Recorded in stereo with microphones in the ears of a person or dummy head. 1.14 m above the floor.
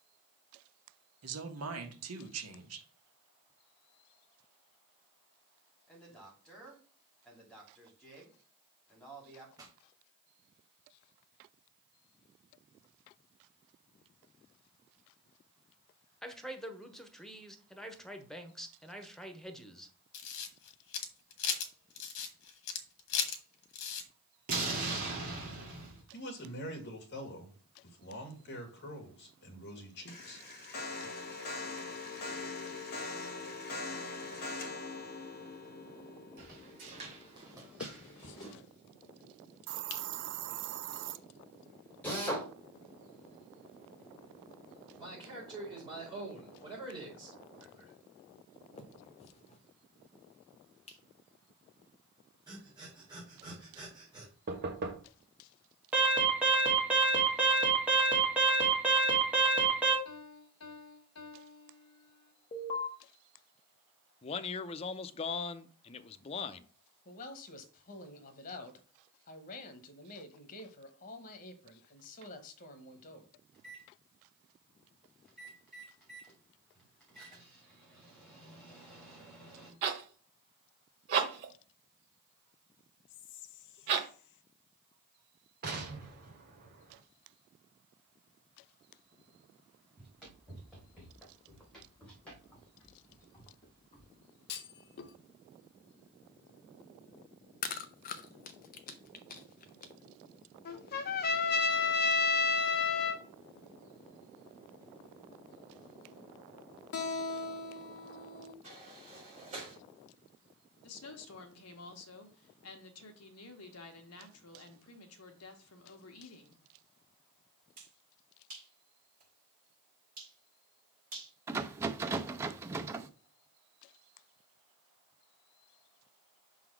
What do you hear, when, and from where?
1.2 s a man speaking: 80° right, 1.6 m
5.9 s a man speaking: centre (ahead or behind), 3 m
9.6 s a pop: 15° right (ahead or behind), 1.5 m
16.2 s a man speaking: centre (ahead or behind), 1.1 m
20.1 s a camera shutter: 80° left, 1.3 m
24.5 s an explosion: 40° right (ahead or behind), 2 m
26.1 s a man speaking: 50° left (ahead or behind), 1.7 m
30.1 s a chime: 45° left (ahead or behind), 1.8 m
36.4 s footsteps: 45° right (ahead or behind), 3 m; by 38.5 s 25° left (ahead or behind), 2 m
37.8 s a finger snap: 50° left (ahead or behind), 0.6 m
39.7 s a hiss: 60° right (ahead or behind), 0.6 m
42.0 s a drill: 10° left (ahead or behind), 2.5 m
45.0 s a man speaking: 20° right (ahead or behind), 4.5 m
48.8 s a finger snap: 30° left (ahead or behind), 0.8 m
52.5 s breathing: 20° right (ahead or behind), 3 m
54.5 s knocking: 50° right (ahead or behind), 1.4 m
55.9 s an alarm: 10° right (ahead or behind), 2.5 m
60.0 s a piano: 70° left (ahead or behind), 1.6 m
62.5 s an alarm: 30° left (ahead or behind), 1.3 m
64.2 s a man speaking: 35° left (ahead or behind), 0.6 m
67.0 s a man speaking: 45° left (ahead or behind), 1.0 m
73.5 s a microwave: centre (ahead or behind), 3 m
79.8 s a zipper: 30° right (ahead or behind), 1.0 m
83.1 s whispering: 55° left (ahead or behind), 0.6 m
85.6 s an explosion: 45° right (ahead or behind), 1.7 m
90.0 s running footsteps: 5° right (ahead or behind), 3.5 m; by 94.1 s 30° left (ahead or behind), 1.8 m
94.5 s a clunk: 60° left (ahead or behind), 0.8 m
97.6 s chewing: 40° left (ahead or behind), 0.6 m
100.7 s a trumpet: 45° left (ahead or behind), 0.9 m
106.9 s a guitar: 60° left (ahead or behind), 1.3 m
108.6 s a sliding door: 35° right (ahead or behind), 4 m
110.8 s a woman speaking: 70° left (ahead or behind), 1.5 m
117.8 s a finger snap: 40° right (ahead or behind), 4 m
121.5 s a rattle: 10° right (ahead or behind), 0.5 m